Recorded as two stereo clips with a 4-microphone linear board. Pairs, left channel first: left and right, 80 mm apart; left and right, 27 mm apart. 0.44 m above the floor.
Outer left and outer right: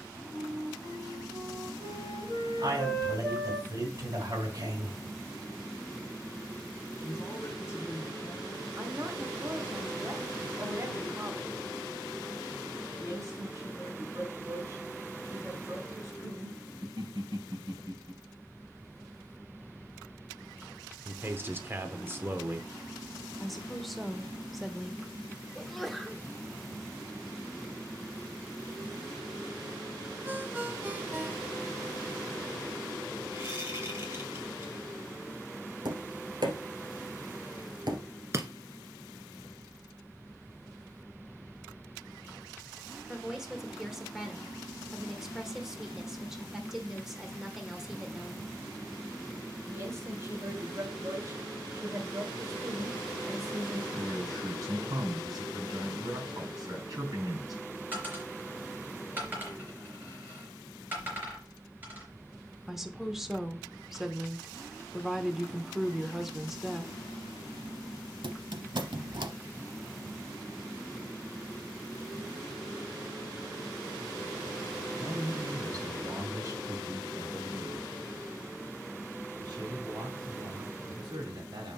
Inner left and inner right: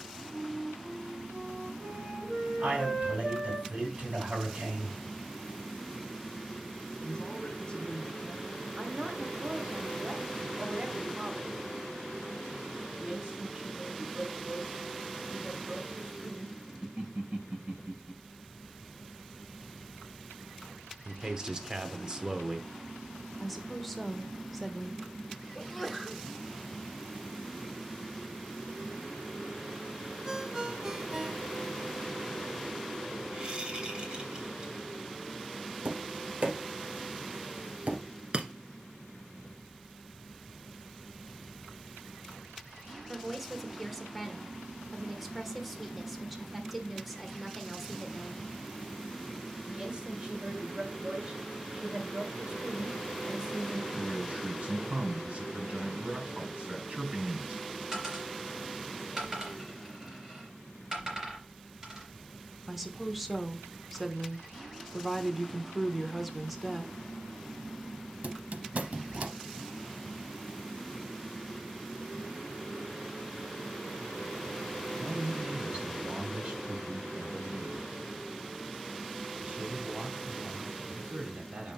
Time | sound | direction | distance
0.3 | a flute | 80° right | 2.5 m
2.6 | a man speaking | 50° right (ahead or behind) | 3 m
7.0 | a man speaking | 45° left (ahead or behind) | 1.5 m
8.8 | a woman speaking | 35° right (ahead or behind) | 1.8 m
12.9 | a woman speaking | 45° right (ahead or behind) | 4.5 m
16.8 | laughter | 55° right (ahead or behind) | 2.5 m
21.1 | a man speaking | 30° right (ahead or behind) | 0.8 m
23.4 | a woman speaking | centre (ahead or behind) | 1.0 m
25.6 | a sneeze | centre (ahead or behind) | 0.7 m
30.2 | a ringtone | 25° right (ahead or behind) | 0.5 m
33.3 | a whoosh | 35° right (ahead or behind) | 2 m
35.9 | tapping | 70° right (ahead or behind) | 1.6 m
38.3 | breaking glass | 40° right (ahead or behind) | 0.9 m
43.1 | a woman speaking | 5° right (ahead or behind) | 1.3 m
49.7 | a woman speaking | 40° right (ahead or behind) | 1.8 m
53.9 | a man speaking | 55° right (ahead or behind) | 4 m
57.9 | a dropped coin | 25° right (ahead or behind) | 3.5 m
62.7 | a woman speaking | 5° right (ahead or behind) | 0.8 m
68.2 | a squeak | 80° right | 0.6 m
75.0 | a man speaking | 50° right (ahead or behind) | 1.7 m
79.4 | a man speaking | 65° right (ahead or behind) | 3 m